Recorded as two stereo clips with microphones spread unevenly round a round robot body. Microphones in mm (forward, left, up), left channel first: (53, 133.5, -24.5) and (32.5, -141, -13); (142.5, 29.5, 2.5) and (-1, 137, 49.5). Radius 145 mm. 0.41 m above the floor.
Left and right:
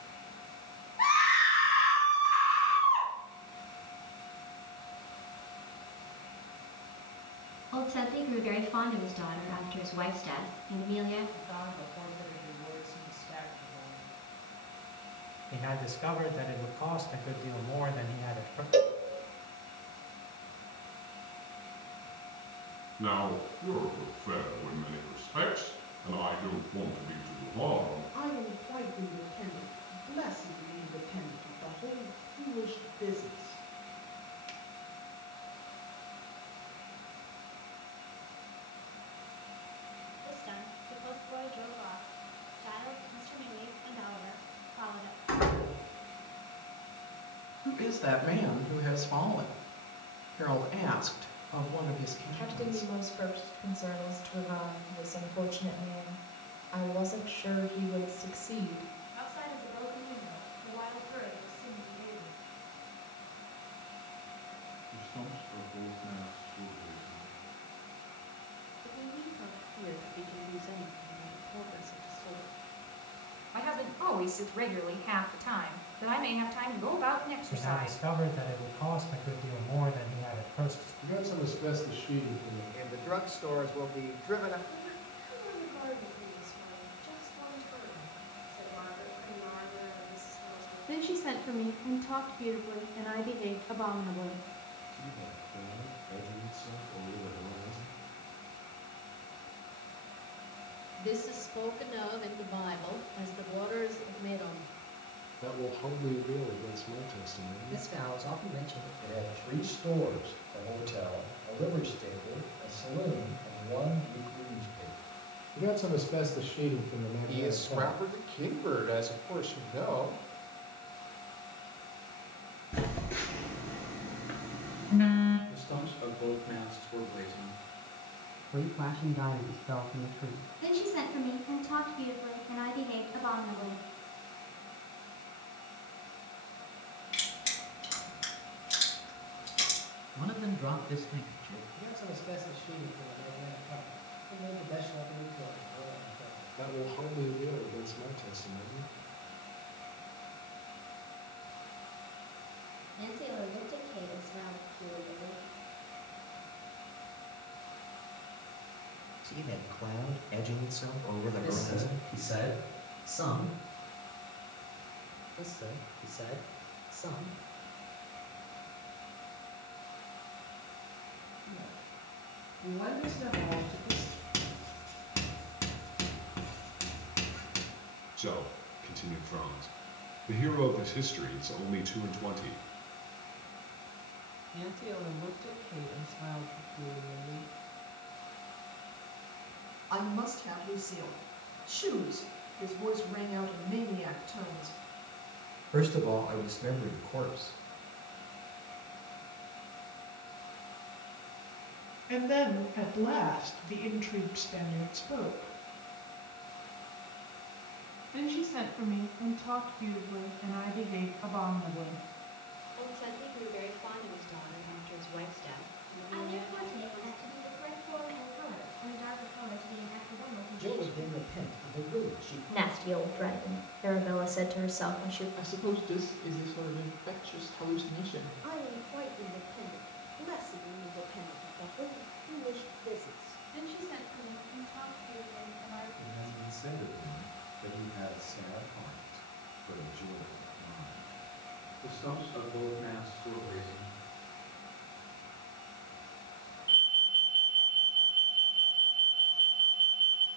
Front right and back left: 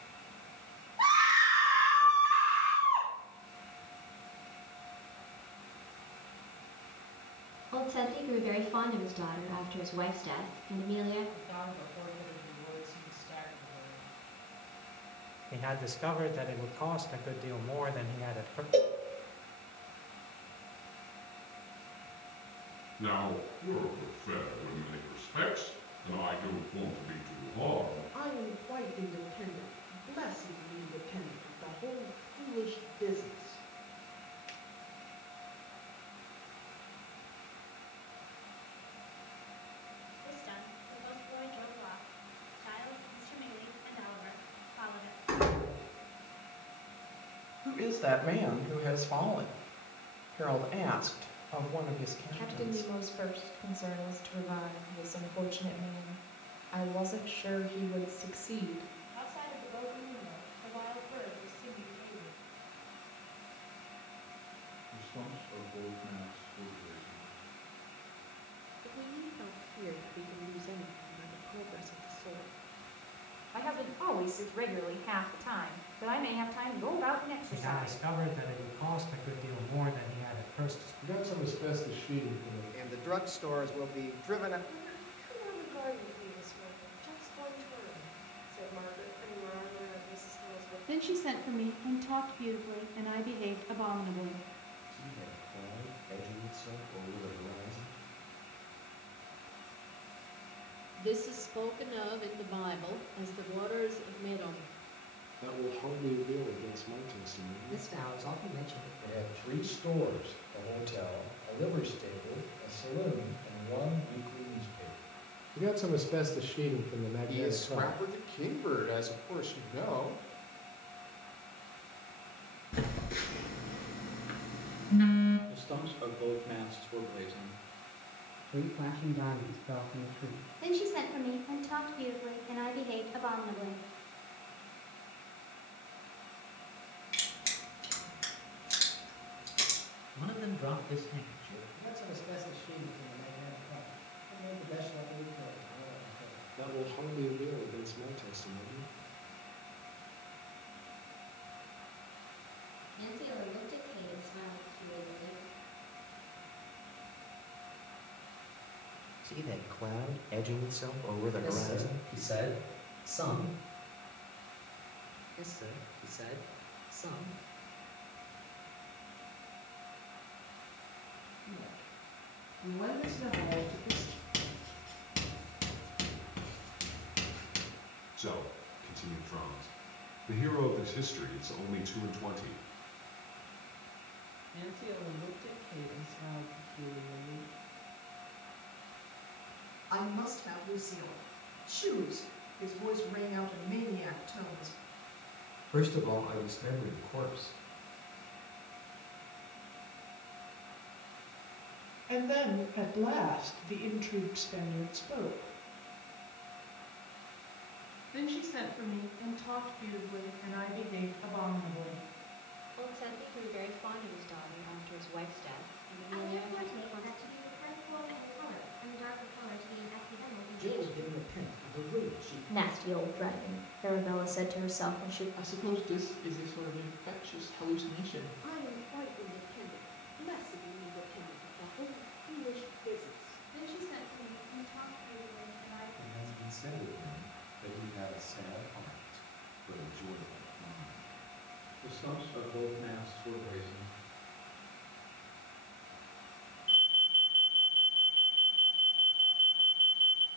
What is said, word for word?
Old Sethi grew very fond of his daughter after his wife's death, and Amelia. He found the portrait in the old seed stacked in the garden. He had discovered that it would cost a good deal more than he had at first. Now, you're a good fellow in many respects, and I don't want to be too hard. I am quite independent, blessedly independent of the whole foolish business. This done, the postboy drove off. Giles, Mister Maylie, and Oliver followed it. Who is that man who has fallen? Harold asked of one of his captains. Captain Nemo's first concern was to revive this unfortunate man. I wasn't sure he would succeed. Outside of the broken window, a wild bird was singing gaily. The stumps of both masts were breaking. But we need not fear that we can lose anything by the progress of the sword. I haven't always sit regularly half the time, that I may have time to go about and exercise. He had discovered that it would cost a good deal more than he had at first. You got some asbestos sheeting for me. And the drugstores will be driven up. Will you come on the drive with me this morning? Just one turn, said Margaret, putting her arm around Missus Hemelsworth. Then she sent for me and talked beautifully, and I behaved abominably. See that cloud edging itself over the horizon? This is spoken of in the Bible as the waters of Merom. That will hardly avail against my testimony. This vow is often mentioned. It had three stores, a hotel, a livery stable, a saloon, and one weekly newspaper. We got some asbestos sheeting from the magnetic. He is Swapper the Kingbird, as of course you know. The stumps of both masts were blazing. Three flashing diamonds fell from the tree. Then she sent for me and talked beautifully, and I behaved abominably. One of them dropped this handkerchief. We got some asbestos sheeting from the magnetic cup. It made the best shelter we could, I'll let you tell you. That will hardly avail against my testimony. Nancy Ellen looked at Kate and smiled peculiarly. See that cloud edging itself over the yes, horizon? Sir, he said. Some. Yes, sir, he said. Some. Look, one has evolved to this. So, continued Franz, the hero of this history is only two and twenty. Nancy Ellen looked at Kate and smiled peculiarly. I must have Lucille. Shoes! His voice rang out in maniac tones. First of all, I dismembered the corpse. And then, at last, the intrigued Spaniard spoke. Then she sent for me and talked beautifully, and I behaved abominably. Old Sethi grew very fond of his daughter after his wife's death, and Amelia. I therefore take that to be the correct form and color, and the darker color to be an accidental confusion. Joe's been the pent of a ruin. She nasty old dragon, Arabella said to herself when she. I suppose this is a sort of infectious hallucination. I am quite independent, blessedly independent of the whole foolish business. Then she sent for me and talked beautifully, and I. It has been said of him that he had a sad heart, but a joyful mind. The stumps of both masts were bracing.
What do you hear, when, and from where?
1.0 s a scream: 75° left, 0.8 m; by 3.1 s 55° left, 2.5 m
7.7 s a woman speaking: 75° left, 3.5 m
11.3 s a woman speaking: 5° left, 2 m
15.5 s a man speaking: 45° left, 1.4 m
18.7 s a cowbell: 150° right, 0.8 m
23.0 s a man speaking: 20° right, 3.5 m
28.1 s a woman speaking: 30° left, 1.8 m
34.5 s a finger snap: 25° right, 1.9 m
40.2 s a woman speaking: 30° right, 2.5 m
45.3 s a door slam: 60° left, 3.5 m
47.6 s a woman speaking: 55° left, 1.8 m
52.3 s a woman speaking: 15° left, 1.7 m
59.1 s a woman speaking: 70° left, 4 m
64.9 s a man speaking: 40° left, 2 m
68.8 s a woman speaking: 120° left, 0.9 m
73.5 s a woman speaking: 120° right, 0.9 m
77.5 s a man speaking: 160° left, 1.1 m
81.0 s a man speaking: 55° left, 2.5 m
82.7 s a man speaking: 15° left, 0.9 m
84.7 s a woman speaking: 60° left, 3 m
90.9 s a woman speaking: 150° left, 0.8 m
94.9 s a man speaking: 45° left, 1.9 m
101.0 s a woman speaking: 90° left, 1.0 m
105.4 s a man speaking: 140° left, 0.9 m
107.7 s a man speaking: 100° right, 1.2 m
109.0 s a man speaking: 20° right, 1.9 m
115.6 s a man speaking: 40° left, 1.0 m
117.3 s a man speaking: 25° right, 1.0 m
122.7 s a phone buzzing: 5° left, 1.4 m
125.5 s a man speaking: 105° left, 1.3 m
128.5 s a man speaking: 165° right, 1.0 m
130.6 s a woman speaking: 50° left, 3 m
137.1 s crushing: 40° left, 3.5 m
140.2 s a man speaking: 40° right, 1.6 m
141.8 s a man speaking: straight ahead, 3 m
146.6 s a man speaking: 105° left, 1.1 m
153.0 s a woman speaking: 30° right, 3.5 m
159.2 s a man speaking: 50° left, 1.4 m
161.4 s a man speaking: 50° left, 2.5 m
165.4 s a man speaking: 150° left, 0.9 m
171.5 s a woman speaking: 15° left, 3 m
173.0 s writing: 5° left, 1.9 m
178.2 s a man speaking: 75° right, 1.2 m
184.5 s a woman speaking: 165° right, 1.1 m
189.9 s a woman speaking: 25° right, 3 m
195.7 s a man speaking: 45° right, 1.8 m
202.1 s a woman speaking: 80° left, 3.5 m
208.1 s a woman speaking: 15° right, 2.5 m
212.8 s a woman speaking: 125° left, 1.3 m
216.1 s a woman speaking: 25° right, 3 m
220.6 s a man speaking: 165° left, 1.3 m
222.5 s a woman speaking: 5° right, 1.3 m
225.4 s a woman speaking: 15° left, 3.5 m
228.4 s a woman speaking: 35° right, 1.0 m
233.5 s a woman speaking: 10° right, 3.5 m
236.0 s a man speaking: 60° left, 2.5 m
241.8 s a man speaking: 20° left, 4 m
246.7 s an alarm: 10° left, 1.1 m